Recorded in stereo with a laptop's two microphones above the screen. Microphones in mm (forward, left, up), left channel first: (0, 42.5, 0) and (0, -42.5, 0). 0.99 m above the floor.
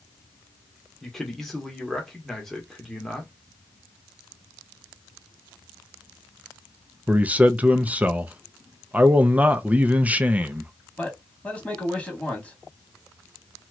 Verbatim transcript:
You could easily recognize it, could you not? For he said to himself, I will not leave in shame. But let us make a wish at once.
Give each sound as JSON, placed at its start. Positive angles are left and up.
{"t": 1.0, "sound": "a man speaking", "side_deg": 5, "distance_m": 1.1}
{"t": 7.1, "sound": "a man speaking", "side_deg": -15, "distance_m": 0.6}
{"t": 11.0, "sound": "a man speaking", "side_deg": 15, "distance_m": 1.5}